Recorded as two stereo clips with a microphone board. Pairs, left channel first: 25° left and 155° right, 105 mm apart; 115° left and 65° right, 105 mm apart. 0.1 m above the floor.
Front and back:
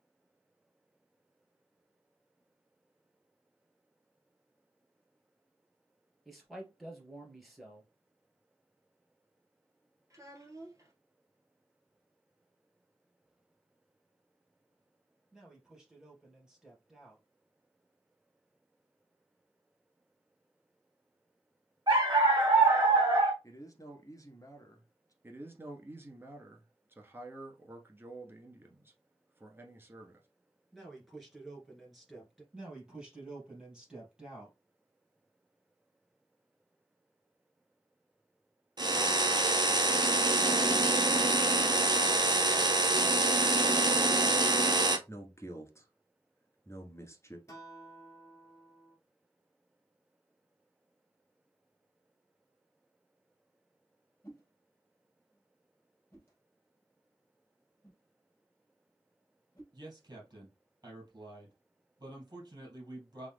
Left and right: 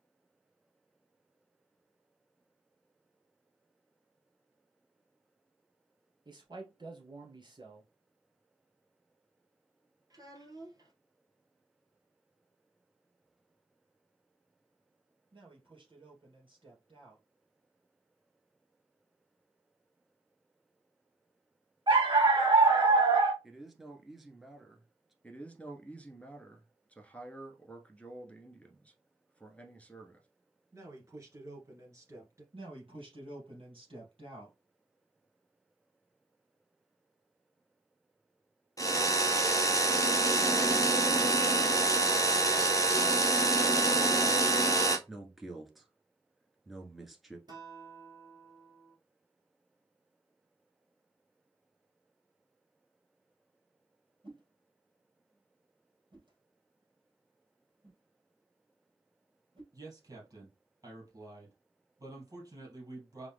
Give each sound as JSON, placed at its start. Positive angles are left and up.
{"t": 6.2, "sound": "a man speaking", "azimuth_deg": -70, "distance_m": 2.0}
{"t": 10.1, "sound": "a child speaking", "azimuth_deg": -105, "distance_m": 1.6}
{"t": 15.3, "sound": "a man speaking", "azimuth_deg": -75, "distance_m": 3.0}
{"t": 21.9, "sound": "a dog barking", "azimuth_deg": -110, "distance_m": 1.7}
{"t": 23.4, "sound": "a man speaking", "azimuth_deg": 20, "distance_m": 1.2}
{"t": 25.2, "sound": "a man speaking", "azimuth_deg": 170, "distance_m": 1.1}
{"t": 30.7, "sound": "a man speaking", "azimuth_deg": -70, "distance_m": 1.9}
{"t": 32.5, "sound": "a man speaking", "azimuth_deg": -75, "distance_m": 3.0}
{"t": 38.8, "sound": "a drill", "azimuth_deg": 165, "distance_m": 0.9}
{"t": 45.1, "sound": "a man speaking", "azimuth_deg": 20, "distance_m": 1.2}
{"t": 47.5, "sound": "a guitar", "azimuth_deg": -35, "distance_m": 2.0}
{"t": 54.2, "sound": "a whoosh", "azimuth_deg": -40, "distance_m": 2.5}
{"t": 59.7, "sound": "a man speaking", "azimuth_deg": -115, "distance_m": 3.5}